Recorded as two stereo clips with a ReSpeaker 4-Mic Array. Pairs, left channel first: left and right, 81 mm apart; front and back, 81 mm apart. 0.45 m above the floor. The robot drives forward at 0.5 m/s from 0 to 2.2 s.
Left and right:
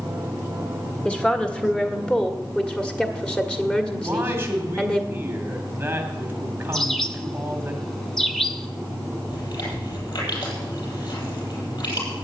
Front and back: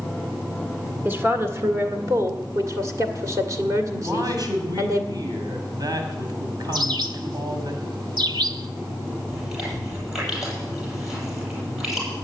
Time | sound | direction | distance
1.1 | a woman speaking | 150° left | 1.4 m
4.0 | a man speaking | 155° right | 3 m
6.7 | a bird | 175° left | 0.7 m
9.3 | chewing | 95° left | 9.5 m